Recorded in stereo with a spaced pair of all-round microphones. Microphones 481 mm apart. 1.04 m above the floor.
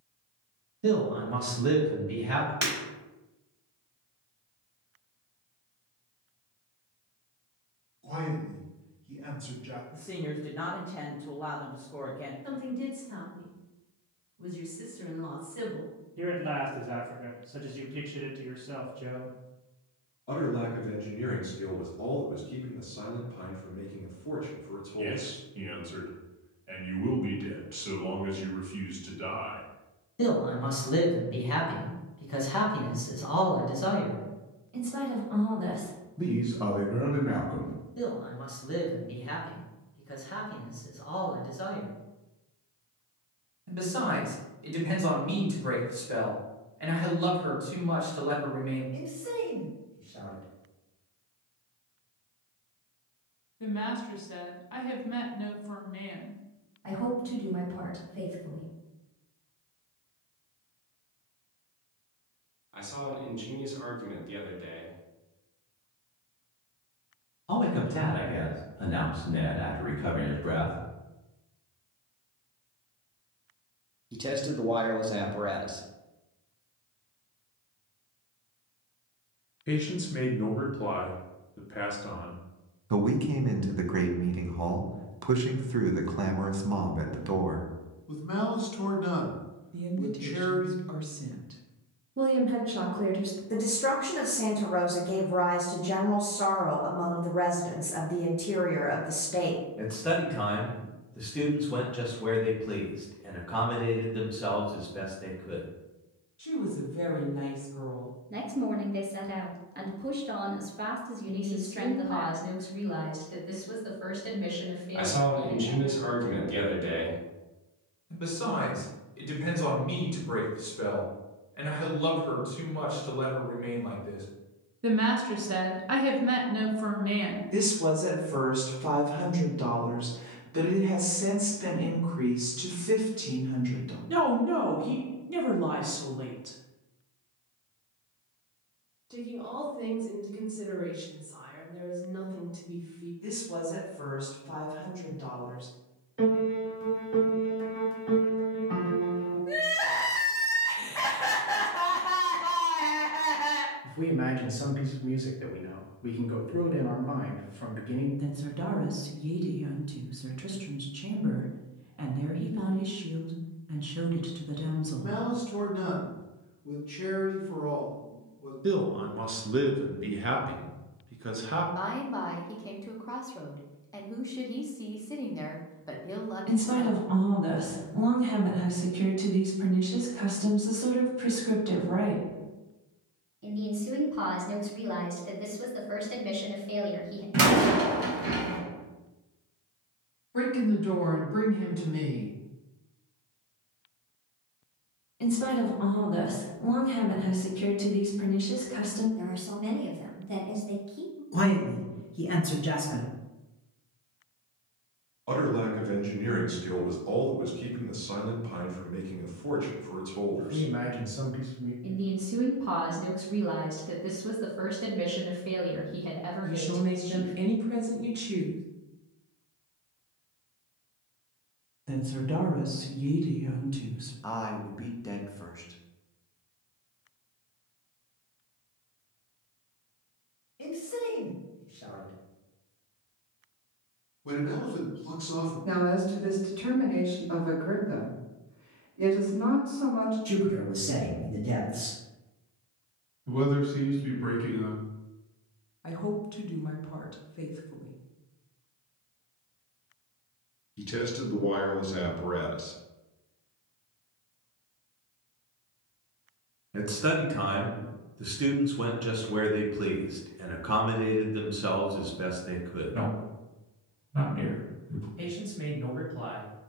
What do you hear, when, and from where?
0.8 s a man speaking: 60° right (ahead or behind), 1.3 m
2.6 s breaking glass: 85° right, 1.8 m
8.0 s a man speaking: 25° right (ahead or behind), 1.5 m
9.9 s a woman speaking: 5° left (ahead or behind), 0.6 m
12.4 s a woman speaking: 80° right, 1.7 m
16.2 s a man speaking: 50° right (ahead or behind), 1.3 m
20.3 s a man speaking: 70° left (ahead or behind), 1.5 m
25.0 s a man speaking: 75° right (ahead or behind), 1.1 m
30.2 s a man speaking: 45° left (ahead or behind), 0.8 m
34.7 s a woman speaking: 75° right (ahead or behind), 1.7 m
36.2 s a man speaking: 10° right (ahead or behind), 0.6 m
38.0 s a man speaking: 30° left (ahead or behind), 1.1 m
43.7 s a man speaking: 55° right (ahead or behind), 1.3 m
48.9 s a man speaking: 65° right (ahead or behind), 1.8 m
53.6 s a woman speaking: 45° left (ahead or behind), 0.7 m
56.8 s a woman speaking: 70° right (ahead or behind), 1.8 m
62.7 s a man speaking: 40° right (ahead or behind), 1.3 m
67.5 s a man speaking: 65° left (ahead or behind), 1.3 m
74.1 s a man speaking: 10° right (ahead or behind), 0.6 m
79.7 s a man speaking: 25° left (ahead or behind), 0.7 m
82.9 s a man speaking: 50° right (ahead or behind), 0.5 m
88.1 s a man speaking: 40° left (ahead or behind), 0.7 m
89.7 s a woman speaking: 45° right (ahead or behind), 0.7 m
92.2 s a woman speaking: 30° right (ahead or behind), 0.6 m
93.5 s a woman speaking: 20° left (ahead or behind), 0.6 m
99.8 s a man speaking: centre (ahead or behind), 0.8 m
106.4 s a woman speaking: 75° left (ahead or behind), 1.6 m
108.3 s a woman speaking: 20° right (ahead or behind), 0.8 m
111.3 s a woman speaking: 70° right (ahead or behind), 1.7 m
115.0 s a man speaking: 75° right (ahead or behind), 1.6 m
118.1 s a man speaking: 40° left (ahead or behind), 1.1 m
124.8 s a woman speaking: 30° right (ahead or behind), 0.7 m
127.5 s a woman speaking: 45° right (ahead or behind), 1.4 m
134.1 s a woman speaking: 40° right (ahead or behind), 0.9 m
139.1 s a woman speaking: 10° right (ahead or behind), 1.0 m
143.2 s a woman speaking: 65° left (ahead or behind), 1.5 m
146.2 s a piano: 25° right (ahead or behind), 1.3 m
149.5 s crying: 5° left (ahead or behind), 0.6 m
153.8 s a man speaking: 55° left (ahead or behind), 1.2 m
158.2 s a woman speaking: 30° right (ahead or behind), 0.7 m
164.8 s a man speaking: 35° left (ahead or behind), 1.1 m
168.6 s a man speaking: 25° right (ahead or behind), 0.5 m
171.8 s a woman speaking: 5° left (ahead or behind), 0.7 m
176.5 s a woman speaking: 75° right (ahead or behind), 1.2 m
183.4 s a woman speaking: 40° right (ahead or behind), 1.2 m
187.3 s a door slam: 80° right, 1.0 m
190.3 s a woman speaking: 70° left (ahead or behind), 1.9 m
195.2 s a woman speaking: 70° left (ahead or behind), 1.5 m
199.2 s a woman speaking: 65° right (ahead or behind), 1.3 m
201.3 s a man speaking: 25° left (ahead or behind), 0.8 m
205.3 s a man speaking: 55° right (ahead or behind), 1.0 m
210.4 s a man speaking: 65° right (ahead or behind), 1.3 m
211.8 s a woman speaking: 35° right (ahead or behind), 0.6 m
216.4 s a woman speaking: 20° right (ahead or behind), 0.7 m
221.9 s a woman speaking: 20° right (ahead or behind), 0.7 m
224.2 s a man speaking: 5° left (ahead or behind), 0.6 m
230.6 s a man speaking: 65° left (ahead or behind), 1.4 m
234.2 s a man speaking: 45° left (ahead or behind), 1.3 m
235.6 s a woman speaking: 50° right (ahead or behind), 1.7 m
240.2 s a man speaking: 35° right (ahead or behind), 1.0 m
243.3 s a man speaking: 70° right (ahead or behind), 1.8 m
245.8 s a woman speaking: 35° left (ahead or behind), 0.7 m
250.8 s a man speaking: 30° left (ahead or behind), 0.6 m
256.7 s a man speaking: 30° right (ahead or behind), 0.6 m
262.9 s a man speaking: 85° right, 1.7 m
265.2 s a man speaking: 70° right (ahead or behind), 1.4 m